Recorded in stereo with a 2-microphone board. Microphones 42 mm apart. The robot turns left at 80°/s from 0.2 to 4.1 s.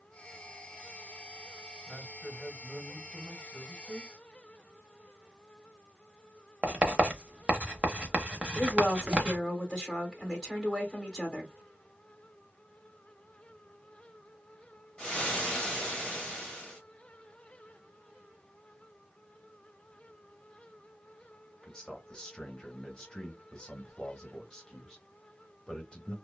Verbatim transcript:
Master has learning from his services. "Dig well," said Hero with a shrug, and they turned away from each other. Could stop the stranger midstream with some plausible excuse, but it did not.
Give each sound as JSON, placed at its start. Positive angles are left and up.
{"t": 1.9, "sound": "a man speaking", "azimuth_deg": 80, "distance_m": 1.3}
{"t": 6.6, "sound": "writing", "side_deg": -25, "distance_m": 0.7}
{"t": 8.6, "sound": "a woman speaking", "side_deg": 0, "distance_m": 1.0}
{"t": 15.0, "sound": "frying", "side_deg": 20, "distance_m": 1.2}
{"t": 21.6, "sound": "a man speaking", "side_deg": 20, "distance_m": 1.0}